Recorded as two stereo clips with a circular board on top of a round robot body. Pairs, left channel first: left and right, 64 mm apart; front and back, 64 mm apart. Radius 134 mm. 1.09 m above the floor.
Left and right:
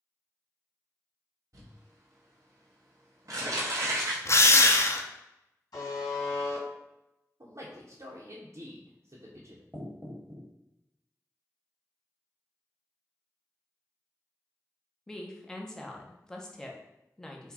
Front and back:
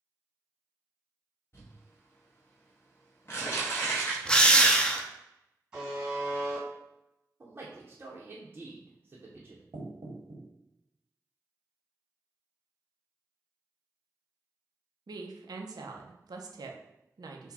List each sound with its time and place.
1.5 s crumpling: 55° right, 1.2 m
4.2 s a drill: 70° left, 0.7 m
5.7 s a buzzer: 110° left, 2.5 m
7.4 s a man speaking: 120° right, 0.8 m
9.7 s knocking: 160° right, 0.9 m
15.1 s a woman speaking: 170° left, 0.6 m